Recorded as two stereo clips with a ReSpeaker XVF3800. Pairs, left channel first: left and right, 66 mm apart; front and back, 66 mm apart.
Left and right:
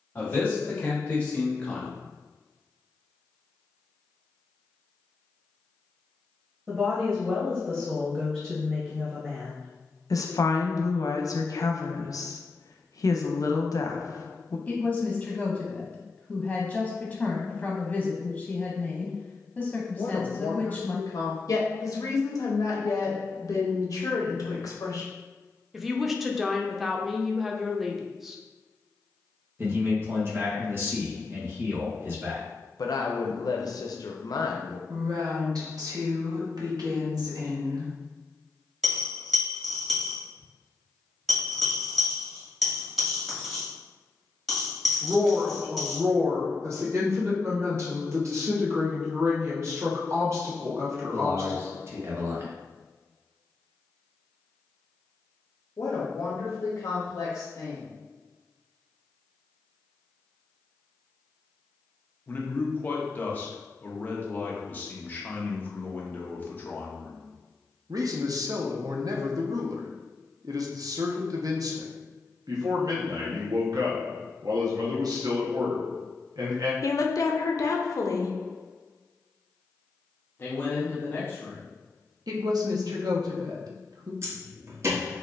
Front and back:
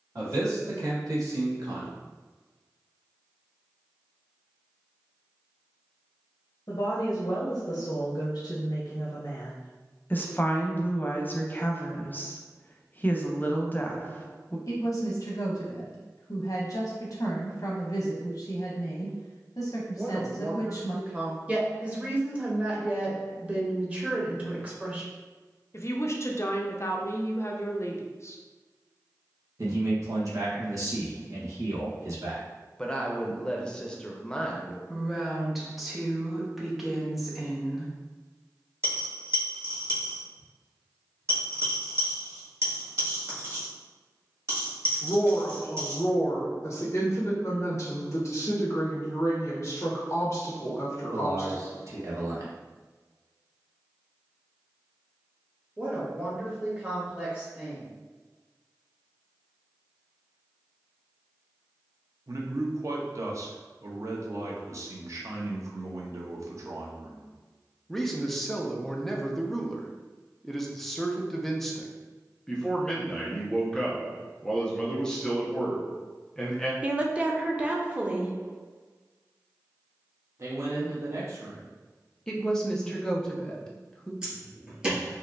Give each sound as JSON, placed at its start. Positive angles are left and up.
{"t": 0.1, "sound": "a man speaking", "azimuth_deg": 150, "distance_m": 1.9}
{"t": 6.7, "sound": "a woman speaking", "azimuth_deg": -20, "distance_m": 0.9}
{"t": 10.1, "sound": "a woman speaking", "azimuth_deg": 60, "distance_m": 0.6}
{"t": 14.7, "sound": "a woman speaking", "azimuth_deg": 15, "distance_m": 0.7}
{"t": 20.0, "sound": "a woman speaking", "azimuth_deg": 115, "distance_m": 1.0}
{"t": 21.5, "sound": "a woman speaking", "azimuth_deg": 115, "distance_m": 0.9}
{"t": 25.7, "sound": "a woman speaking", "azimuth_deg": -5, "distance_m": 0.5}
{"t": 29.6, "sound": "a man speaking", "azimuth_deg": -140, "distance_m": 1.1}
{"t": 32.8, "sound": "a woman speaking", "azimuth_deg": 75, "distance_m": 0.5}
{"t": 34.9, "sound": "a woman speaking", "azimuth_deg": -90, "distance_m": 1.1}
{"t": 38.8, "sound": "a dropped coin", "azimuth_deg": 175, "distance_m": 1.5}
{"t": 45.0, "sound": "a woman speaking", "azimuth_deg": -45, "distance_m": 1.2}
{"t": 51.1, "sound": "a man speaking", "azimuth_deg": -135, "distance_m": 0.9}
{"t": 55.8, "sound": "a woman speaking", "azimuth_deg": 110, "distance_m": 0.9}
{"t": 62.3, "sound": "a man speaking", "azimuth_deg": 150, "distance_m": 0.8}
{"t": 67.9, "sound": "a man speaking", "azimuth_deg": -85, "distance_m": 0.6}
{"t": 72.5, "sound": "a man speaking", "azimuth_deg": -80, "distance_m": 0.7}
{"t": 76.8, "sound": "a woman speaking", "azimuth_deg": 115, "distance_m": 0.6}
{"t": 80.4, "sound": "a man speaking", "azimuth_deg": 140, "distance_m": 1.0}
{"t": 82.3, "sound": "a woman speaking", "azimuth_deg": -80, "distance_m": 0.6}
{"t": 84.2, "sound": "footsteps", "azimuth_deg": -105, "distance_m": 1.8}